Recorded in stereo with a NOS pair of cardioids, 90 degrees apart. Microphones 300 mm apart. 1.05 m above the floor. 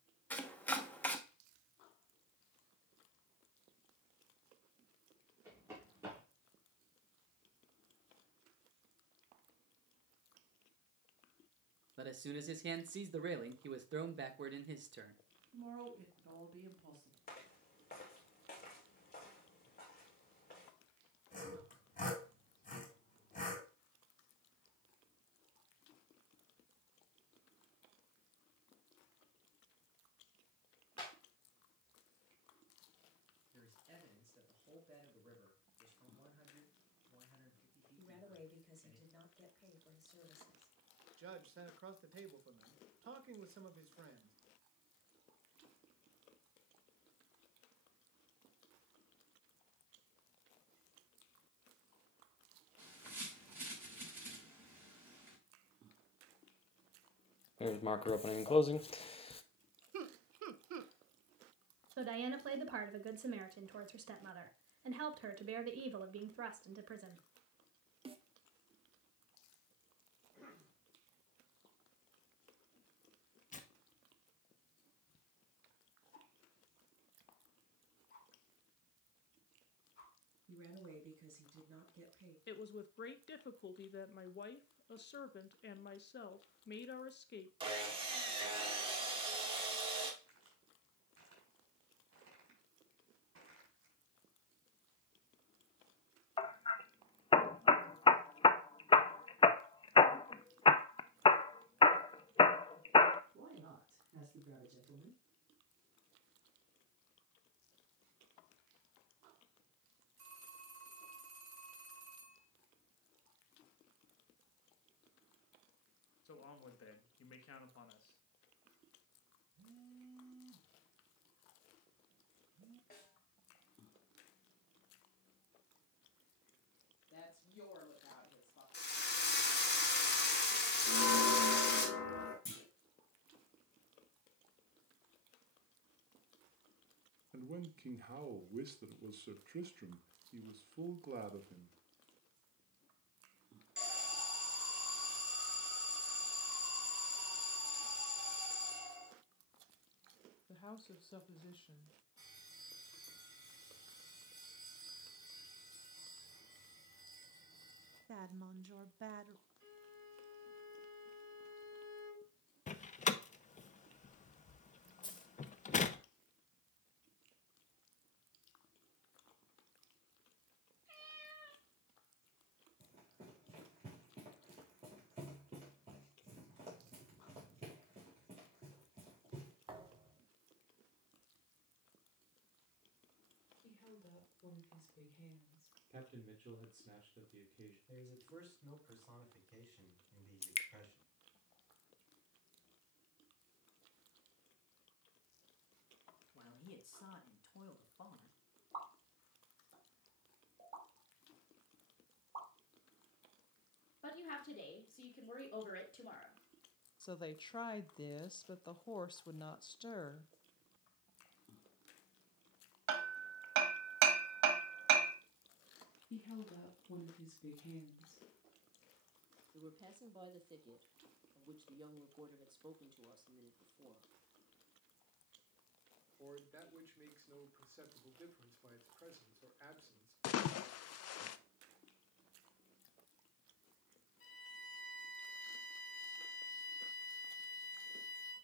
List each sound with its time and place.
0.3 s chopping: 5° left, 1.0 m
5.5 s running footsteps: 10° right, 3.5 m
12.0 s a man speaking: 40° right, 1.0 m
15.5 s a woman speaking: 55° right, 1.6 m
17.3 s footsteps: 30° left, 4 m
21.3 s sawing: 25° left, 4 m
31.0 s a clap: 15° left, 3 m
33.5 s a man speaking: 20° right, 5.5 m
38.0 s a woman speaking: straight ahead, 4 m
41.2 s a man speaking: 45° right, 1.2 m
52.8 s a bird: 10° right, 4.5 m
57.6 s writing: 20° left, 0.6 m
59.9 s laughter: 70° right, 0.8 m
62.0 s a woman speaking: 50° right, 1.3 m
68.0 s a snare drum: 20° right, 0.7 m
70.3 s a cough: 5° left, 3.5 m
73.5 s tearing paper: 25° left, 0.9 m
76.1 s a whoosh: 40° left, 2.5 m
80.5 s a woman speaking: 45° right, 5.5 m
82.5 s a woman speaking: 35° left, 0.8 m
87.6 s sawing: 20° right, 1.9 m
90.2 s a crack: 45° right, 4 m
96.4 s hammering: 15° left, 0.5 m
103.3 s a man speaking: 50° right, 2.5 m
110.2 s a phone ringing: 40° right, 5 m
116.2 s a man speaking: 55° left, 1.3 m
119.5 s a phone buzzing: 45° right, 5.5 m
122.9 s a snare drum: 30° left, 3 m
127.1 s a woman speaking: 50° left, 1.9 m
128.7 s a drill: 35° left, 1.8 m
130.9 s a bell: 65° left, 1.9 m
132.4 s a clunk: 40° left, 3.5 m
137.3 s a man speaking: 35° right, 1.2 m
143.8 s an alarm: 5° right, 4 m
150.5 s a woman speaking: 15° left, 0.9 m
152.2 s a bell: 15° right, 4.5 m
158.1 s a woman speaking: 40° right, 0.5 m
159.6 s a violin: 40° right, 5 m
162.7 s a door slam: 25° left, 0.5 m
165.0 s a dropped coin: 15° left, 0.9 m
170.8 s a cat meowing: 10° right, 3 m
172.8 s running footsteps: 25° right, 5 m
179.7 s a thud: 20° right, 1.3 m
183.6 s a woman speaking: 35° left, 3.5 m
185.9 s a man speaking: 25° right, 1.7 m
187.9 s a man speaking: 10° right, 5.5 m
190.4 s dripping: 20° left, 0.6 m
196.3 s a man speaking: 60° left, 1.4 m
198.7 s a pop: 35° right, 3 m
204.0 s a woman speaking: 25° left, 2.5 m
207.0 s a woman speaking: 15° left, 0.5 m
212.9 s hammering: 65° right, 1.2 m
216.1 s a woman speaking: 40° left, 1.7 m
219.5 s a woman speaking: 15° right, 1.3 m
226.2 s a man speaking: 10° right, 2 m
230.2 s a splash: 55° left, 0.5 m
234.2 s a violin: 40° left, 2.5 m